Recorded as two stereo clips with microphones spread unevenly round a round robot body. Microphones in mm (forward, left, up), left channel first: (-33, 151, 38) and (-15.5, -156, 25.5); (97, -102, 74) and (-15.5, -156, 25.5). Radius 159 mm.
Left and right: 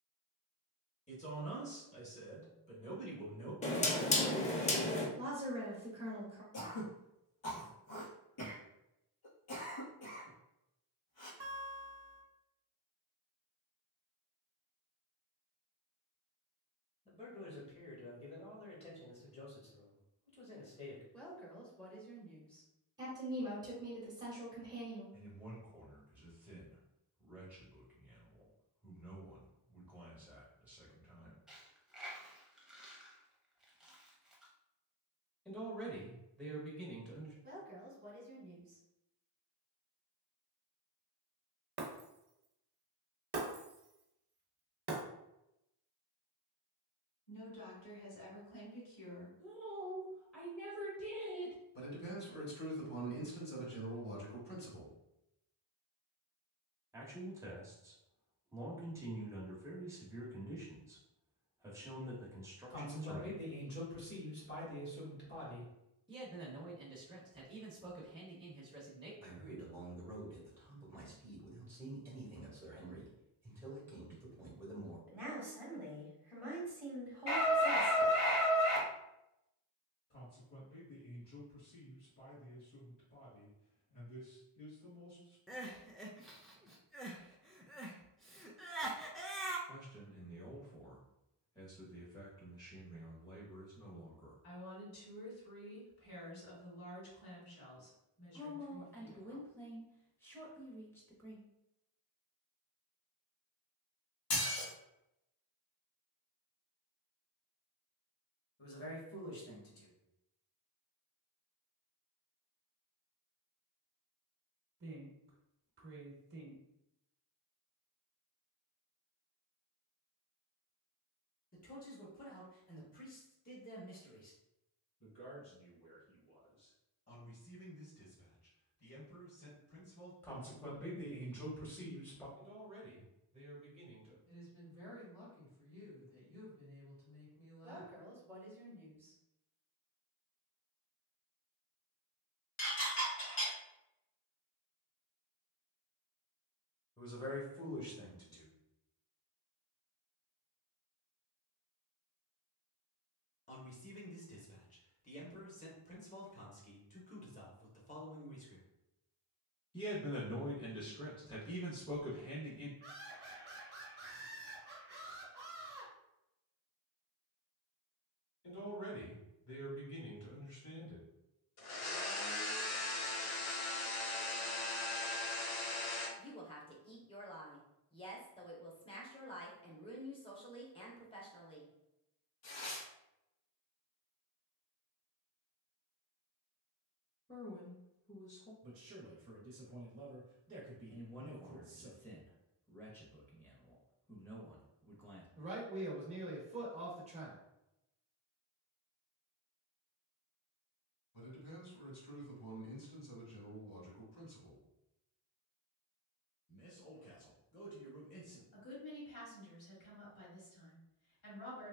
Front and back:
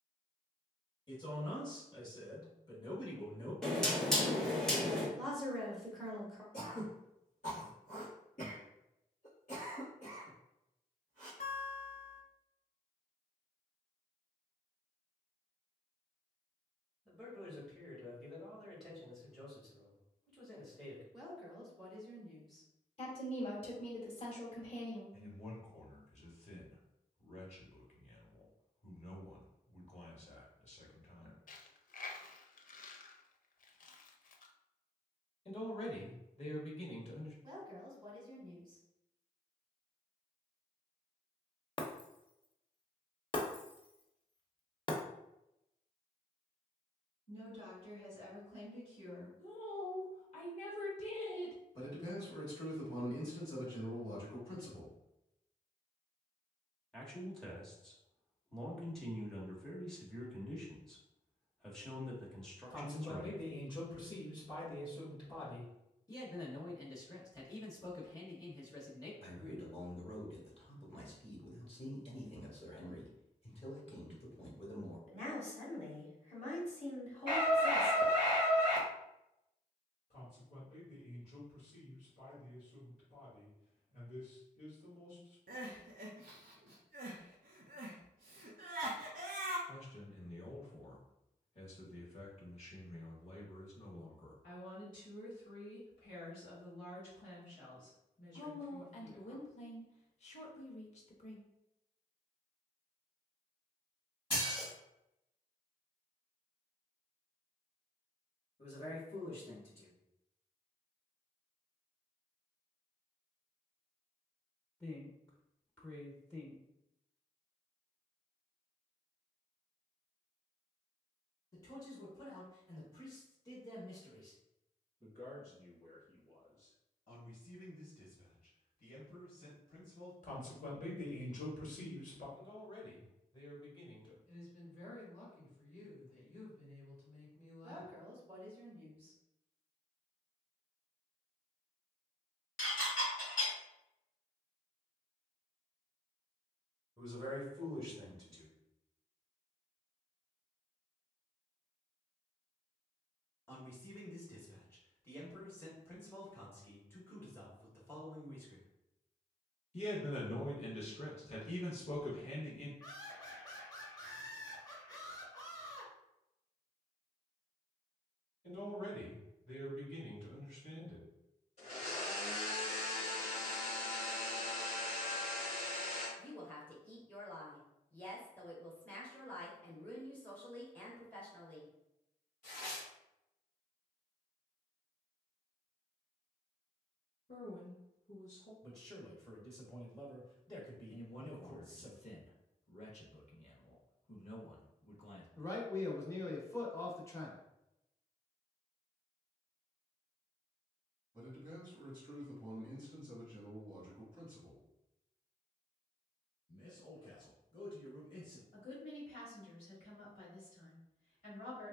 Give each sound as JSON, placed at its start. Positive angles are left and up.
{"t": 1.1, "sound": "a man speaking", "azimuth_deg": 85, "distance_m": 1.2}
{"t": 3.6, "sound": "knocking", "azimuth_deg": 145, "distance_m": 0.6}
{"t": 5.2, "sound": "a woman speaking", "azimuth_deg": -120, "distance_m": 1.3}
{"t": 6.5, "sound": "throat clearing", "azimuth_deg": 70, "distance_m": 1.4}
{"t": 11.4, "sound": "a guitar", "azimuth_deg": -15, "distance_m": 0.9}
{"t": 17.1, "sound": "a man speaking", "azimuth_deg": 150, "distance_m": 1.2}
{"t": 21.1, "sound": "a woman speaking", "azimuth_deg": 180, "distance_m": 0.9}
{"t": 23.0, "sound": "a woman speaking", "azimuth_deg": -25, "distance_m": 1.6}
{"t": 25.1, "sound": "a man speaking", "azimuth_deg": -5, "distance_m": 1.4}
{"t": 31.5, "sound": "a dropped coin", "azimuth_deg": 0, "distance_m": 0.5}
{"t": 35.5, "sound": "a man speaking", "azimuth_deg": 0, "distance_m": 1.1}
{"t": 37.4, "sound": "a woman speaking", "azimuth_deg": -135, "distance_m": 1.5}
{"t": 41.8, "sound": "breaking glass", "azimuth_deg": -40, "distance_m": 0.7}
{"t": 47.3, "sound": "a woman speaking", "azimuth_deg": 95, "distance_m": 1.9}
{"t": 49.4, "sound": "a woman speaking", "azimuth_deg": 5, "distance_m": 1.0}
{"t": 51.8, "sound": "a man speaking", "azimuth_deg": 95, "distance_m": 1.2}
{"t": 56.9, "sound": "a man speaking", "azimuth_deg": -140, "distance_m": 0.9}
{"t": 62.7, "sound": "a man speaking", "azimuth_deg": 85, "distance_m": 1.5}
{"t": 66.1, "sound": "a man speaking", "azimuth_deg": -55, "distance_m": 0.9}
{"t": 69.2, "sound": "a man speaking", "azimuth_deg": -15, "distance_m": 1.7}
{"t": 75.1, "sound": "a woman speaking", "azimuth_deg": -5, "distance_m": 1.6}
{"t": 77.3, "sound": "a scream", "azimuth_deg": 85, "distance_m": 1.9}
{"t": 80.1, "sound": "a man speaking", "azimuth_deg": 55, "distance_m": 1.8}
{"t": 85.5, "sound": "crying", "azimuth_deg": 180, "distance_m": 0.6}
{"t": 89.7, "sound": "a man speaking", "azimuth_deg": 25, "distance_m": 1.0}
{"t": 94.4, "sound": "a woman speaking", "azimuth_deg": 60, "distance_m": 2.0}
{"t": 98.3, "sound": "a woman speaking", "azimuth_deg": 10, "distance_m": 1.0}
{"t": 104.3, "sound": "dishes clattering", "azimuth_deg": 100, "distance_m": 1.7}
{"t": 108.6, "sound": "a man speaking", "azimuth_deg": 80, "distance_m": 1.3}
{"t": 114.8, "sound": "a woman speaking", "azimuth_deg": -70, "distance_m": 1.0}
{"t": 121.5, "sound": "a man speaking", "azimuth_deg": 100, "distance_m": 0.9}
{"t": 125.0, "sound": "a man speaking", "azimuth_deg": 110, "distance_m": 2.0}
{"t": 127.1, "sound": "a man speaking", "azimuth_deg": 45, "distance_m": 1.8}
{"t": 130.2, "sound": "a man speaking", "azimuth_deg": 10, "distance_m": 1.2}
{"t": 132.4, "sound": "a man speaking", "azimuth_deg": -35, "distance_m": 1.7}
{"t": 134.3, "sound": "a woman speaking", "azimuth_deg": 15, "distance_m": 1.7}
{"t": 137.6, "sound": "a woman speaking", "azimuth_deg": -160, "distance_m": 1.1}
{"t": 142.6, "sound": "dishes clattering", "azimuth_deg": 45, "distance_m": 1.4}
{"t": 147.0, "sound": "a man speaking", "azimuth_deg": 155, "distance_m": 1.1}
{"t": 153.5, "sound": "a man speaking", "azimuth_deg": 125, "distance_m": 1.0}
{"t": 159.7, "sound": "a man speaking", "azimuth_deg": 30, "distance_m": 1.0}
{"t": 162.8, "sound": "laughter", "azimuth_deg": -50, "distance_m": 1.7}
{"t": 168.4, "sound": "a man speaking", "azimuth_deg": 70, "distance_m": 2.0}
{"t": 171.6, "sound": "a blender", "azimuth_deg": 80, "distance_m": 0.9}
{"t": 176.2, "sound": "a woman speaking", "azimuth_deg": 140, "distance_m": 0.9}
{"t": 182.4, "sound": "tearing paper", "azimuth_deg": 60, "distance_m": 1.4}
{"t": 187.3, "sound": "a woman speaking", "azimuth_deg": 40, "distance_m": 1.0}
{"t": 188.6, "sound": "a man speaking", "azimuth_deg": -50, "distance_m": 1.2}
{"t": 190.9, "sound": "a man speaking", "azimuth_deg": 10, "distance_m": 1.0}
{"t": 195.4, "sound": "a man speaking", "azimuth_deg": -65, "distance_m": 1.0}
{"t": 201.1, "sound": "a man speaking", "azimuth_deg": 105, "distance_m": 1.9}
{"t": 206.5, "sound": "a man speaking", "azimuth_deg": 80, "distance_m": 1.0}
{"t": 208.5, "sound": "a woman speaking", "azimuth_deg": 80, "distance_m": 2.0}